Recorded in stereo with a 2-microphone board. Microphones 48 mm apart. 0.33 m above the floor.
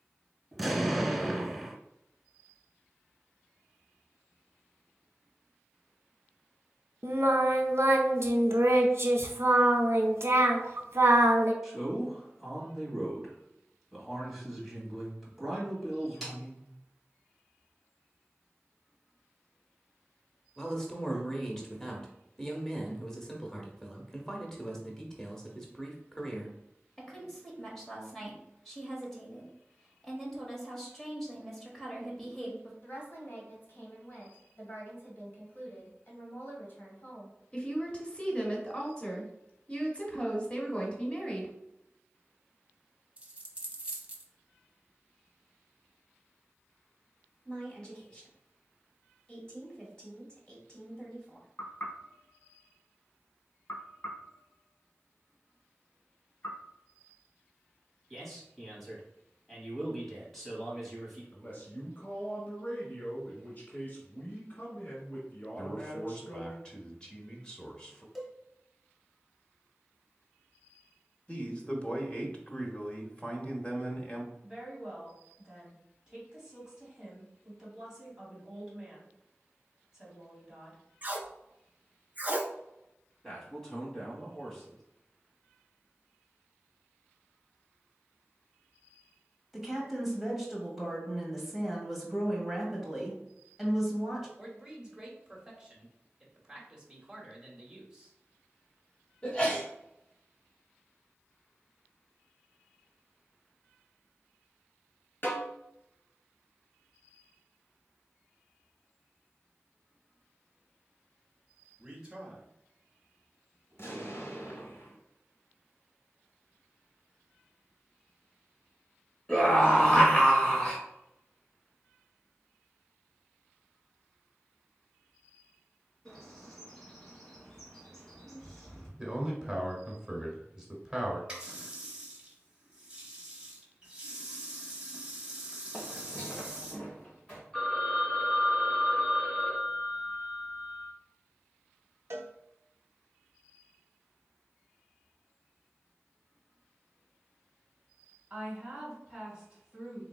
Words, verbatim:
My London Bridge is falling down, falling. So on they rode, the harnesses jingling, the bridle bells ringing. While the storm raged without, the young man, who was a simple-hearted fellow, confided to us the details of his brief career. I couldn't sleep much last night. She hesitated, and then told us how strangely Mister Cutter had behaved. The rustling magnates came and went. The bargains had been concluded, and Romola returned home. If you were to see them at the altar, you would suppose they were going to be married. My education, eighteen fifteen to eighteen thirty-four. Yes, he answered, and you will be dead so long as you refuse. Unless you call on the radio, in which case we come in with the automatic. We're forced back to the teeming source. For These the boy ate greedily, finding them an ample. Very well, then, take the silks to him with the blessing of an old man, said Rolling Dod. That will tone down the horses. The captain's vegetable garden in the sand was growing rapidly, and was watched. For it breeds great perfection, if the practice be harder than the use. Retie. The only power conferred is the power. I have passed through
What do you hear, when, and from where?
0.5 s an explosion: 5° right (ahead or behind), 0.8 m
7.0 s singing: 70° right (ahead or behind), 0.6 m
11.6 s a man speaking: centre (ahead or behind), 1.8 m
16.2 s a snare drum: centre (ahead or behind), 1.8 m
20.6 s a man speaking: 10° left (ahead or behind), 0.8 m
27.0 s a woman speaking: 5° left (ahead or behind), 1.3 m
32.8 s a woman speaking: 45° left (ahead or behind), 1.8 m
37.5 s a woman speaking: 25° left (ahead or behind), 1.1 m
43.2 s a dropped coin: 30° right (ahead or behind), 0.7 m
47.5 s a woman speaking: 20° left (ahead or behind), 1.7 m
51.6 s knocking: 45° left (ahead or behind), 1.8 m
58.1 s a man speaking: 5° left (ahead or behind), 2 m
61.3 s a man speaking: 40° left (ahead or behind), 1.2 m
65.6 s a man speaking: 15° left (ahead or behind), 0.8 m
68.2 s a cowbell: centre (ahead or behind), 1.0 m
71.3 s a man speaking: 25° left (ahead or behind), 0.9 m
74.4 s a woman speaking: 15° right (ahead or behind), 2.5 m
81.0 s tape being pulled: 35° right (ahead or behind), 0.6 m
83.2 s a man speaking: 5° left (ahead or behind), 2 m
89.5 s a woman speaking: 5° right (ahead or behind), 1.6 m
94.4 s a man speaking: 15° right (ahead or behind), 1.3 m
99.2 s a sneeze: 20° left (ahead or behind), 1.4 m
105.2 s a snare drum: 50° left (ahead or behind), 1.9 m
111.8 s a man speaking: 20° right (ahead or behind), 1.0 m
113.7 s an explosion: 60° left (ahead or behind), 1.2 m
119.3 s a scream: 15° left (ahead or behind), 1.1 m
126.0 s a bird: 10° left (ahead or behind), 1.9 m
129.0 s a man speaking: 15° right (ahead or behind), 1.2 m
131.3 s a running tap: 20° right (ahead or behind), 1.3 m
135.7 s footsteps: 10° right (ahead or behind), 0.8 m; by 137.4 s 25° left (ahead or behind), 2 m
137.5 s a phone ringing: 10° left (ahead or behind), 2.0 m
142.1 s a cowbell: 75° right (ahead or behind), 0.5 m
148.3 s a woman speaking: 15° right (ahead or behind), 1.8 m